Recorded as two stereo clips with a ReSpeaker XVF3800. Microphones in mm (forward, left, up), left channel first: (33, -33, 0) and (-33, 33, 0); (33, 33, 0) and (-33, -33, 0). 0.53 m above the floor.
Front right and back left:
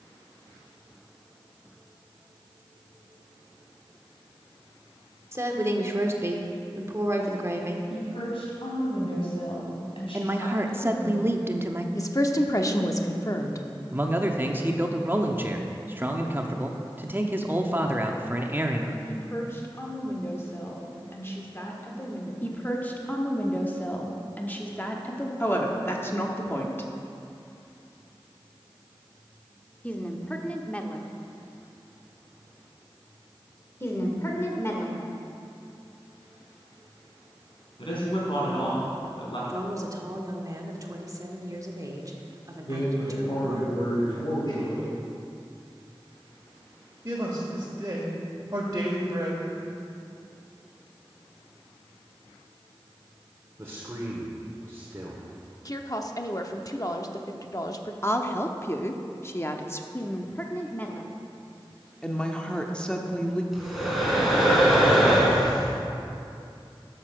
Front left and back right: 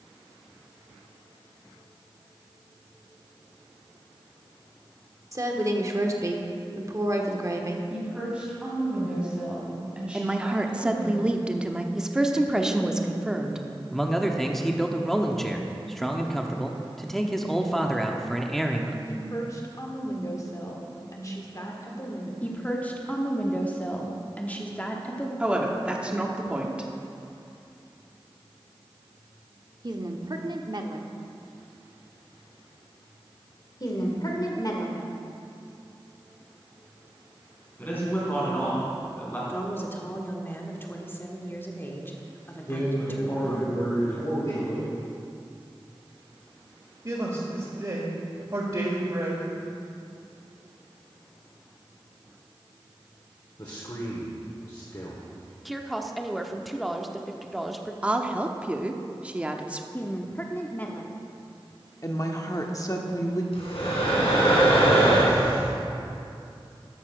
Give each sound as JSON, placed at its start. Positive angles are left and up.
{"t": 5.3, "sound": "a woman speaking", "azimuth_deg": -175, "distance_m": 1.2}
{"t": 7.9, "sound": "a woman speaking", "azimuth_deg": -55, "distance_m": 3.0}
{"t": 10.1, "sound": "a woman speaking", "azimuth_deg": 160, "distance_m": 0.7}
{"t": 11.9, "sound": "a woman speaking", "azimuth_deg": -55, "distance_m": 0.9}
{"t": 13.9, "sound": "a man speaking", "azimuth_deg": 130, "distance_m": 0.8}
{"t": 19.1, "sound": "a woman speaking", "azimuth_deg": 10, "distance_m": 1.6}
{"t": 22.4, "sound": "a woman speaking", "azimuth_deg": 0, "distance_m": 1.1}
{"t": 25.4, "sound": "a woman speaking", "azimuth_deg": -70, "distance_m": 1.2}
{"t": 29.8, "sound": "a woman speaking", "azimuth_deg": -120, "distance_m": 0.9}
{"t": 33.8, "sound": "a woman speaking", "azimuth_deg": 10, "distance_m": 1.5}
{"t": 37.8, "sound": "a man speaking", "azimuth_deg": -25, "distance_m": 4.0}
{"t": 39.5, "sound": "a woman speaking", "azimuth_deg": 105, "distance_m": 1.3}
{"t": 42.7, "sound": "a man speaking", "azimuth_deg": -5, "distance_m": 3.0}
{"t": 47.0, "sound": "a man speaking", "azimuth_deg": -170, "distance_m": 1.7}
{"t": 53.6, "sound": "a man speaking", "azimuth_deg": 80, "distance_m": 1.2}
{"t": 55.6, "sound": "a woman speaking", "azimuth_deg": -45, "distance_m": 0.8}
{"t": 58.0, "sound": "a woman speaking", "azimuth_deg": -70, "distance_m": 0.7}
{"t": 59.9, "sound": "a woman speaking", "azimuth_deg": 5, "distance_m": 0.7}
{"t": 62.0, "sound": "a woman speaking", "azimuth_deg": 30, "distance_m": 1.0}
{"t": 63.5, "sound": "breathing", "azimuth_deg": 45, "distance_m": 3.0}